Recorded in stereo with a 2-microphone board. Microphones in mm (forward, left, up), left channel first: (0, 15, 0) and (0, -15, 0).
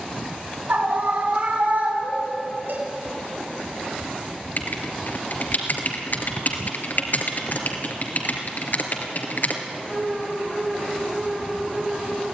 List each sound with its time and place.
0.7 s a scream: 60° right (ahead or behind), 5 m; by 2.4 s 65° right (ahead or behind), 7 m
2.7 s a cowbell: 80° right, 4 m
4.6 s writing: 60° left (ahead or behind), 2.5 m
9.9 s an alarm: 5° right (ahead or behind), 5.5 m